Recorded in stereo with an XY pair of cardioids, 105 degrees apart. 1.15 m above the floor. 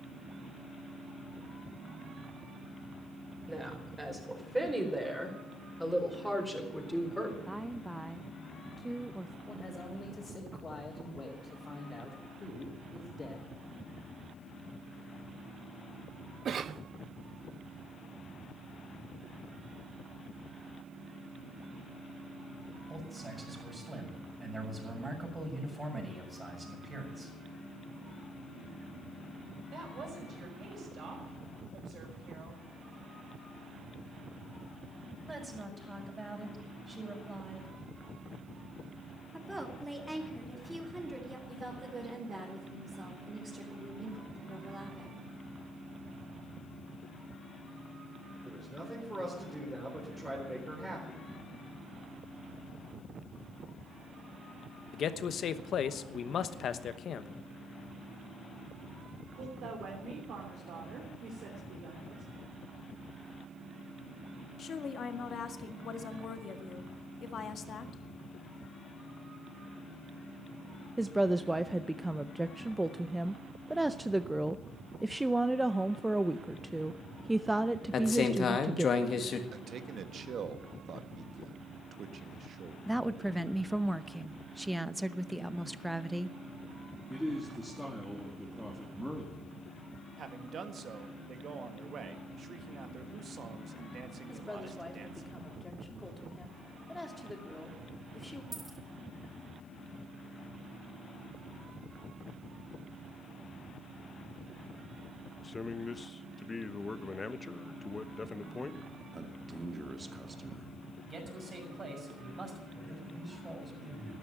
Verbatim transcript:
Now, as for Fanny there, a little hardship would do her. By and by, two or four. One has only to sit quiet and wait to find out who is dead. Both sexes were slim, and there was a remarkable uniformity of size and appearance. That wasn't your case, Doc, observed Carol. Let's not talk about it, she replied. A boat lay anchored a few hundred yards. He felt the good and bad within himself, inextricably mingled and overlapping. There's nothing for us to do now but to try to make her happy. To get to a safe place, we must pass their camp. Wilt thou wed me, farmer's daughter? He said to the youngest. Surely I am not asking what is unworthy of you, if I ask that. His brother's wife had become objectionable to him, but as to the girl, if she wanted a home for a week or two, he thought it to be his duty to give her. At the same time, drawing his suit. I'd taken a chill, thought Beacon, twitching his shoulder. That would prevent me from working, she answered with the utmost gravity. It is the style of the prophet Merlin. Having done so, they go on their way, shrieking out their new songs and dancing his brother's wife had become objectionable to him, but as to the girl, if she... Assuming this to be the work of an amateur, to what definite point? A dangerous customer. To get to a safe place, we must...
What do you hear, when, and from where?
3.5 s a woman speaking: 15° right, 5 m; by 7.3 s 5° left, 4 m
7.5 s a woman speaking: 5° right, 0.7 m
9.4 s a man speaking: 30° left, 3.5 m
16.4 s a cough: 50° right, 0.7 m
22.9 s a man speaking: 20° right, 6.5 m
29.7 s a woman speaking: 55° right, 5.5 m
35.3 s a woman speaking: 20° right, 6.5 m
39.3 s a woman speaking: 10° right, 3 m
41.5 s a woman speaking: 40° right, 4.5 m
48.5 s a man speaking: 5° right, 4.5 m
54.9 s a man speaking: 60° left, 1.1 m
59.4 s a woman speaking: 70° right, 3.5 m
64.6 s a woman speaking: 50° left, 1.6 m
71.0 s a woman speaking: 10° right, 0.5 m
77.9 s a man speaking: 50° left, 2 m
79.5 s a man speaking: 55° right, 1.3 m
82.8 s a woman speaking: 5° right, 0.8 m
87.1 s a man speaking: 5° left, 2.5 m
90.2 s a man speaking: 50° right, 1.8 m
94.3 s a woman speaking: 10° left, 3.5 m
98.5 s a dropped coin: 25° right, 6 m
105.4 s a man speaking: 25° left, 0.9 m
109.1 s a man speaking: 25° right, 2.5 m
111.0 s a man speaking: 35° right, 6 m
112.7 s a man speaking: 15° right, 7 m